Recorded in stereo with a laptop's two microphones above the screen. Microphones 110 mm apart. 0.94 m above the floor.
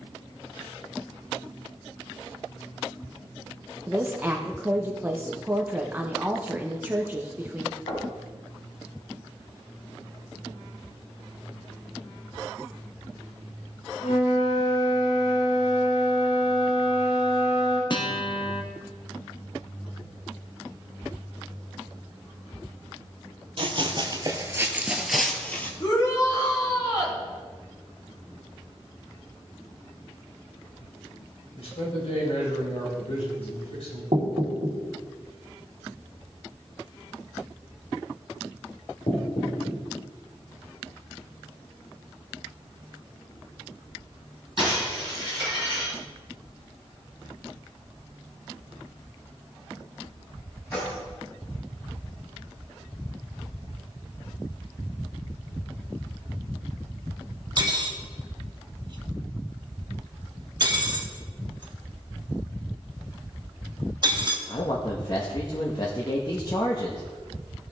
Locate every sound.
3.9 s a woman speaking: 15° right (ahead or behind), 0.7 m
7.9 s knocking: 75° left (ahead or behind), 4 m
14.0 s a flute: 75° left (ahead or behind), 3 m
17.9 s a guitar: 45° left (ahead or behind), 0.9 m
23.6 s running footsteps: 55° right (ahead or behind), 1.4 m; by 25.7 s 15° left (ahead or behind), 1.3 m
25.8 s a shout: 35° left (ahead or behind), 2 m
31.6 s a man speaking: 60° left (ahead or behind), 5 m
34.1 s knocking: 80° right, 1.7 m
39.1 s knocking: 70° left (ahead or behind), 2.5 m
44.6 s breaking glass: 45° left (ahead or behind), 4.5 m
50.7 s keys jangling: 20° left (ahead or behind), 4.5 m
57.6 s cutlery clinking: 40° right (ahead or behind), 0.9 m
64.5 s a man speaking: 40° left (ahead or behind), 1.3 m